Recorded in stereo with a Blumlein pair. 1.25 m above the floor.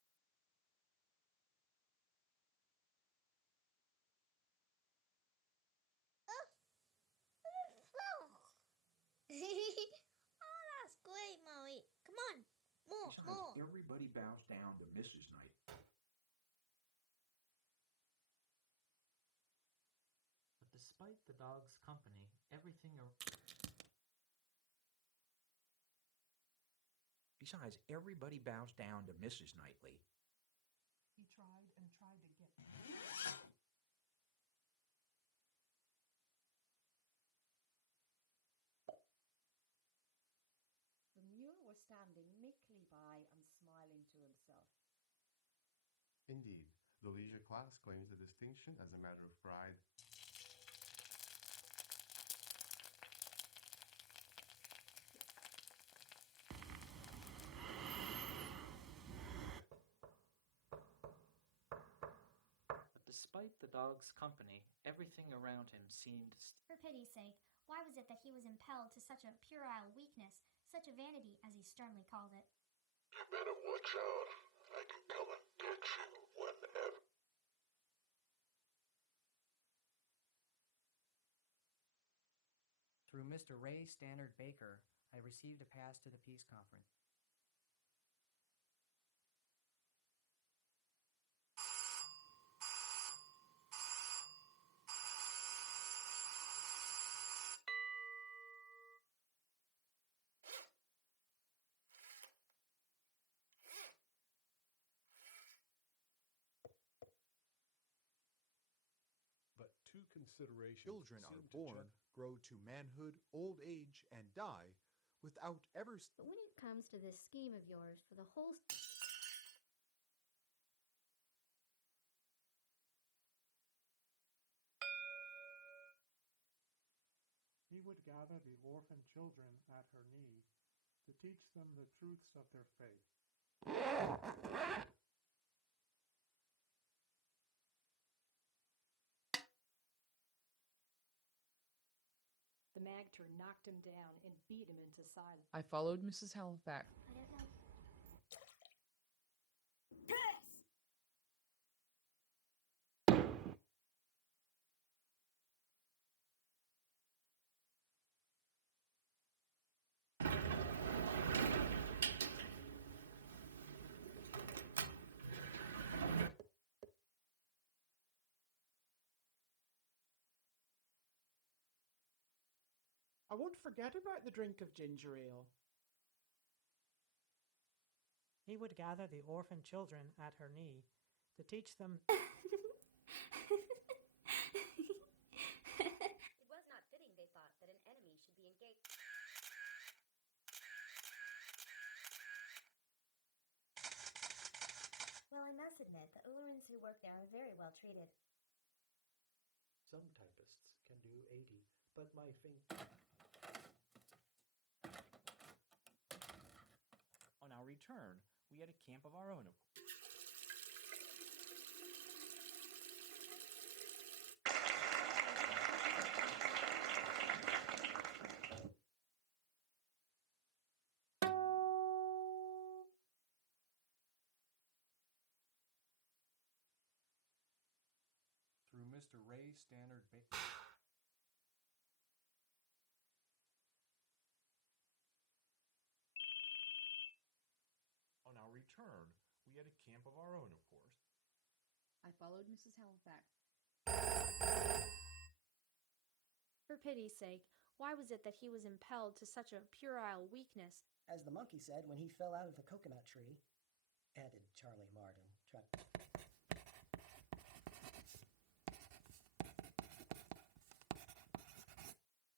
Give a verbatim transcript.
Oh, that's great, Molly. Come on, more, Besides, more. Everybody bows down to Missus Knight. But despite the dog's company, everything... Ar- Besides, everybody bows down to Missus Knightley. He tried and tried to get... The mule was standing meekly by and smiling to himself. Indeed, the leisure class claims the distinction as a matter of pride. But despite the dog's company, everything around him seemed... St- For pity's sake, why was it that he was impelled to such a puerile weakness, such a vanity, as he sternly called it? You better watch out. I can come and get you whenever. Through Mister Ray Stannard Baker, I received a pass to the peace conference. But two considerations. Children are born, to grow to manhood, old age, and die without ever... But when it comes to this scheme of yours for the whole... He would gather the orphan children at her knee to teach them the truths of their faith. The magter knocked him down and beat him into silence. I followed Missus Halifax. I don't know. Piss! I won't forget about the drink of ginger ale. He would gather the orphan children at her knee to teach them... It was not fitting, they thought, that an enemy should be engaged... Well, I must admit, the Ullerans who work there are very well treated. Some typists can do eighty, but my finger... On our return, we had a camp of our own. Through Mister Ray Stannard Baker. On our return, we had a camp of our own, of course. I followed Missus Halifax. For pity's sake, why was it that he was impelled to such a puerile weakness? As the monkey said when he fell out of the coconut tree, added Charlie Martin. Try-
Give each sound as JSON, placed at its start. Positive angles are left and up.
{"t": 6.3, "sound": "a child speaking", "azimuth_deg": -25, "distance_m": 0.7}
{"t": 13.0, "sound": "a man speaking", "azimuth_deg": -70, "distance_m": 0.7}
{"t": 15.7, "sound": "a gunshot", "azimuth_deg": -45, "distance_m": 1.1}
{"t": 20.6, "sound": "a man speaking", "azimuth_deg": -40, "distance_m": 1.1}
{"t": 23.2, "sound": "a crack", "azimuth_deg": -40, "distance_m": 0.8}
{"t": 27.4, "sound": "a man speaking", "azimuth_deg": -40, "distance_m": 0.7}
{"t": 31.2, "sound": "a woman speaking", "azimuth_deg": -50, "distance_m": 1.2}
{"t": 32.6, "sound": "a zipper", "azimuth_deg": 65, "distance_m": 0.7}
{"t": 38.9, "sound": "a pop", "azimuth_deg": -55, "distance_m": 1.2}
{"t": 41.1, "sound": "a woman speaking", "azimuth_deg": -40, "distance_m": 0.9}
{"t": 46.3, "sound": "a man speaking", "azimuth_deg": 65, "distance_m": 0.7}
{"t": 50.0, "sound": "frying", "azimuth_deg": 30, "distance_m": 0.6}
{"t": 56.5, "sound": "breathing", "azimuth_deg": -30, "distance_m": 0.9}
{"t": 59.7, "sound": "knocking", "azimuth_deg": -40, "distance_m": 1.2}
{"t": 63.0, "sound": "a man speaking", "azimuth_deg": -60, "distance_m": 0.8}
{"t": 66.7, "sound": "a woman speaking", "azimuth_deg": -45, "distance_m": 1.3}
{"t": 73.1, "sound": "laughter", "azimuth_deg": -45, "distance_m": 0.8}
{"t": 83.1, "sound": "a man speaking", "azimuth_deg": 60, "distance_m": 0.6}
{"t": 91.6, "sound": "a doorbell", "azimuth_deg": -40, "distance_m": 1.2}
{"t": 97.7, "sound": "a bell", "azimuth_deg": -20, "distance_m": 0.7}
{"t": 100.4, "sound": "keys jangling", "azimuth_deg": -65, "distance_m": 1.1}
{"t": 106.6, "sound": "tapping", "azimuth_deg": 65, "distance_m": 0.6}
{"t": 109.6, "sound": "a man speaking", "azimuth_deg": 55, "distance_m": 0.6}
{"t": 110.9, "sound": "a man speaking", "azimuth_deg": -10, "distance_m": 0.5}
{"t": 116.2, "sound": "a woman speaking", "azimuth_deg": 60, "distance_m": 0.6}
{"t": 118.7, "sound": "dishes clattering", "azimuth_deg": -50, "distance_m": 0.7}
{"t": 124.8, "sound": "a bell", "azimuth_deg": -35, "distance_m": 0.8}
{"t": 127.7, "sound": "a man speaking", "azimuth_deg": -60, "distance_m": 0.5}
{"t": 133.6, "sound": "a zipper", "azimuth_deg": -20, "distance_m": 0.8}
{"t": 139.3, "sound": "a snare drum", "azimuth_deg": -10, "distance_m": 0.7}
{"t": 142.8, "sound": "a woman speaking", "azimuth_deg": -60, "distance_m": 0.8}
{"t": 145.5, "sound": "a woman speaking", "azimuth_deg": -10, "distance_m": 0.6}
{"t": 146.8, "sound": "a child speaking", "azimuth_deg": -55, "distance_m": 0.8}
{"t": 148.3, "sound": "a splash", "azimuth_deg": 55, "distance_m": 0.6}
{"t": 149.9, "sound": "a shout", "azimuth_deg": 65, "distance_m": 0.5}
{"t": 153.1, "sound": "hammering", "azimuth_deg": -35, "distance_m": 0.5}
{"t": 160.2, "sound": "a sliding door", "azimuth_deg": -65, "distance_m": 0.8}
{"t": 166.4, "sound": "tapping", "azimuth_deg": -40, "distance_m": 0.8}
{"t": 173.3, "sound": "a woman speaking", "azimuth_deg": -45, "distance_m": 0.8}
{"t": 178.5, "sound": "a man speaking", "azimuth_deg": -35, "distance_m": 0.7}
{"t": 182.1, "sound": "a giggle", "azimuth_deg": -55, "distance_m": 0.7}
{"t": 186.4, "sound": "a woman speaking", "azimuth_deg": -50, "distance_m": 1.1}
{"t": 188.8, "sound": "a camera shutter", "azimuth_deg": -25, "distance_m": 0.7}
{"t": 195.3, "sound": "a woman speaking", "azimuth_deg": 70, "distance_m": 0.7}
{"t": 199.9, "sound": "a man speaking", "azimuth_deg": -60, "distance_m": 1.0}
{"t": 202.7, "sound": "a clunk", "azimuth_deg": -15, "distance_m": 0.6}
{"t": 207.4, "sound": "a man speaking", "azimuth_deg": -20, "distance_m": 0.8}
{"t": 209.8, "sound": "a running tap", "azimuth_deg": -55, "distance_m": 0.7}
{"t": 214.4, "sound": "a clap", "azimuth_deg": -40, "distance_m": 0.9}
{"t": 221.2, "sound": "a guitar", "azimuth_deg": -50, "distance_m": 1.0}
{"t": 228.7, "sound": "a man speaking", "azimuth_deg": -40, "distance_m": 1.0}
{"t": 230.3, "sound": "a gunshot", "azimuth_deg": -40, "distance_m": 1.1}
{"t": 236.2, "sound": "a ringtone", "azimuth_deg": 65, "distance_m": 0.6}
{"t": 238.2, "sound": "a man speaking", "azimuth_deg": -45, "distance_m": 1.1}
{"t": 242.0, "sound": "a woman speaking", "azimuth_deg": -50, "distance_m": 0.5}
{"t": 243.9, "sound": "a phone ringing", "azimuth_deg": -25, "distance_m": 0.8}
{"t": 246.7, "sound": "a woman speaking", "azimuth_deg": -40, "distance_m": 0.5}
{"t": 251.1, "sound": "a man speaking", "azimuth_deg": -40, "distance_m": 0.9}
{"t": 255.7, "sound": "writing", "azimuth_deg": -45, "distance_m": 0.5}